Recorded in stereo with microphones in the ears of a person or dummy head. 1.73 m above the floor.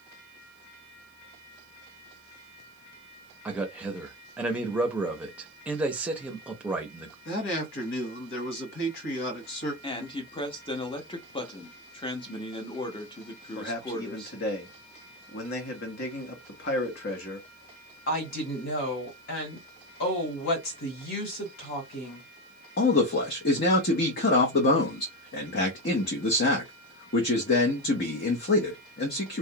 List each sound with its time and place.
3.5 s a man speaking: 10° right (ahead or behind), 0.6 m
7.2 s a man speaking: 65° left (ahead or behind), 1.3 m
9.8 s a man speaking: 20° left (ahead or behind), 0.7 m
13.6 s a man speaking: 60° left (ahead or behind), 0.9 m
18.1 s a woman speaking: 60° left (ahead or behind), 1.4 m
22.8 s a man speaking: 50° left (ahead or behind), 0.7 m